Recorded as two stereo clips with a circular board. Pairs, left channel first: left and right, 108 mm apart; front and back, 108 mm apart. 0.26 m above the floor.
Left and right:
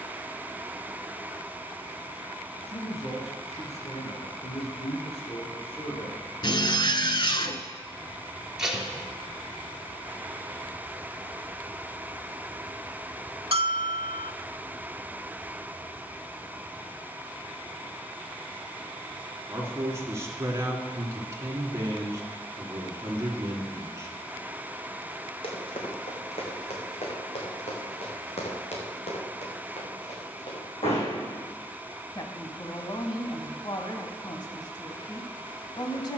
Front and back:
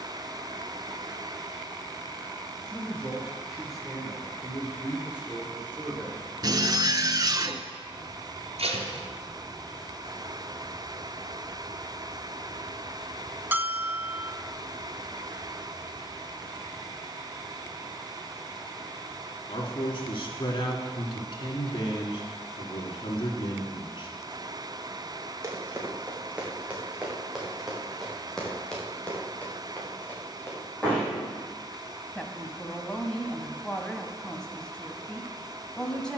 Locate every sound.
2.7 s a man speaking: 80° left, 5 m; by 6.2 s 110° left, 5 m
6.4 s a zipper: 130° left, 0.7 m
8.6 s tape being pulled: 175° right, 2.5 m
13.5 s a bell: 110° right, 0.8 m
19.5 s a man speaking: 30° right, 2.5 m
25.4 s running footsteps: 115° left, 4.5 m; by 30.6 s 70° left, 5.5 m
30.8 s hammering: 80° left, 6.5 m
32.1 s a woman speaking: 80° left, 1.5 m